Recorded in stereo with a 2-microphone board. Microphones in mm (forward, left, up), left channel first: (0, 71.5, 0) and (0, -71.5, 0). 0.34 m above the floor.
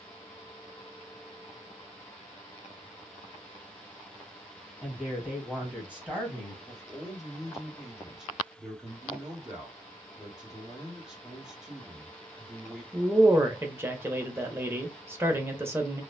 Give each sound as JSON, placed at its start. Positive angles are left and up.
{"t": 4.8, "sound": "a woman speaking", "side_deg": -5, "distance_m": 2.0}
{"t": 6.7, "sound": "a man speaking", "side_deg": -5, "distance_m": 1.5}
{"t": 12.9, "sound": "a man speaking", "side_deg": -15, "distance_m": 0.9}